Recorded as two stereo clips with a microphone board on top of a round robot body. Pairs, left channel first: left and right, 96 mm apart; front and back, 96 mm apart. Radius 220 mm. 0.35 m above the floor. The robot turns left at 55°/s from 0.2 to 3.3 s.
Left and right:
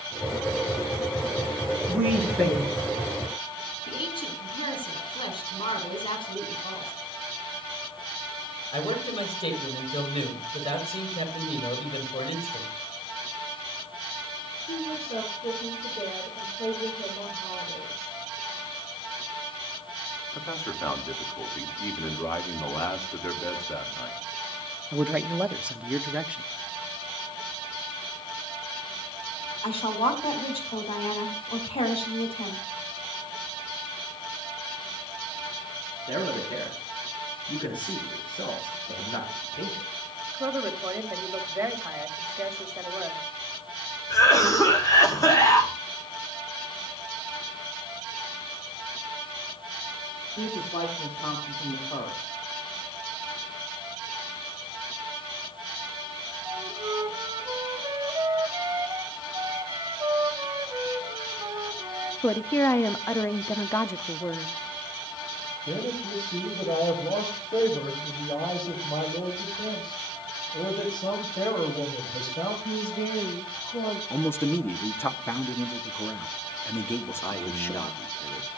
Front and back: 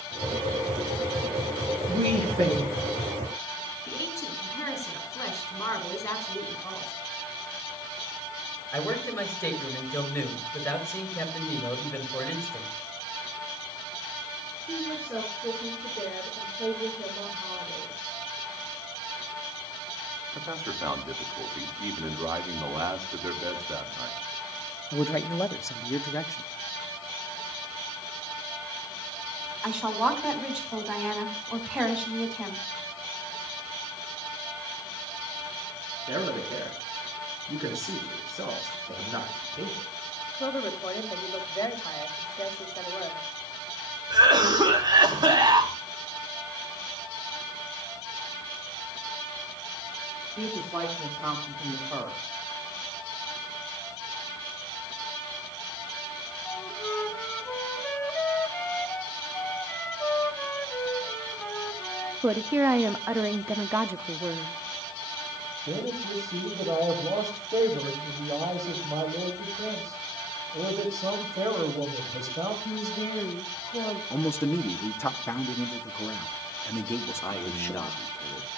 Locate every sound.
1.9 s a woman speaking: 150° right, 7.5 m; by 2.7 s 165° left, 7.5 m
3.9 s a woman speaking: 65° left, 5.5 m
8.7 s a man speaking: 70° left, 6 m
14.6 s a woman speaking: 105° left, 6 m
20.3 s a man speaking: 140° left, 2.0 m
24.9 s a man speaking: 20° right, 1.0 m
29.6 s a woman speaking: 100° left, 5 m
36.1 s a man speaking: 125° left, 5 m
40.3 s a woman speaking: 35° right, 2 m
44.1 s a cough: 145° left, 3 m
50.4 s a woman speaking: 110° left, 3.5 m
56.5 s a flute: 70° right, 1.8 m
62.2 s a woman speaking: 130° left, 0.9 m
65.7 s a man speaking: 130° left, 3 m
72.7 s a woman speaking: 55° left, 2.5 m
74.1 s a man speaking: 45° left, 1.2 m
77.1 s a man speaking: 55° left, 1.7 m